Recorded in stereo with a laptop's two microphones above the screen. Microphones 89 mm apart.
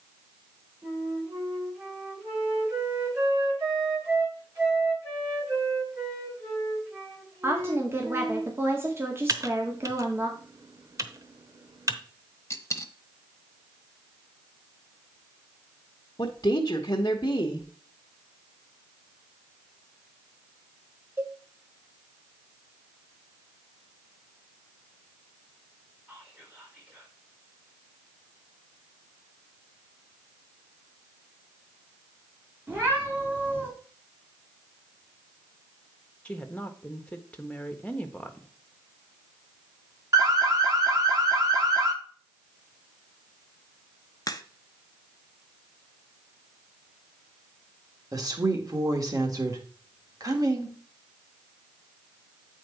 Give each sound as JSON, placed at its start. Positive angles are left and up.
{"t": 0.8, "sound": "a flute", "side_deg": -30, "distance_m": 6.5}
{"t": 7.4, "sound": "a woman speaking", "side_deg": -30, "distance_m": 1.8}
{"t": 9.3, "sound": "typing on a keyboard", "side_deg": -40, "distance_m": 0.9}
{"t": 12.5, "sound": "a dropped coin", "side_deg": 35, "distance_m": 0.9}
{"t": 16.2, "sound": "a woman speaking", "side_deg": 50, "distance_m": 1.1}
{"t": 21.2, "sound": "a cowbell", "side_deg": -35, "distance_m": 1.5}
{"t": 26.1, "sound": "whispering", "side_deg": -20, "distance_m": 4.0}
{"t": 32.7, "sound": "a cat meowing", "side_deg": -25, "distance_m": 4.0}
{"t": 36.2, "sound": "a woman speaking", "side_deg": 15, "distance_m": 1.5}
{"t": 40.1, "sound": "an alarm", "side_deg": -40, "distance_m": 1.2}
{"t": 44.3, "sound": "a crack", "side_deg": 40, "distance_m": 0.8}
{"t": 48.1, "sound": "a woman speaking", "side_deg": -45, "distance_m": 1.5}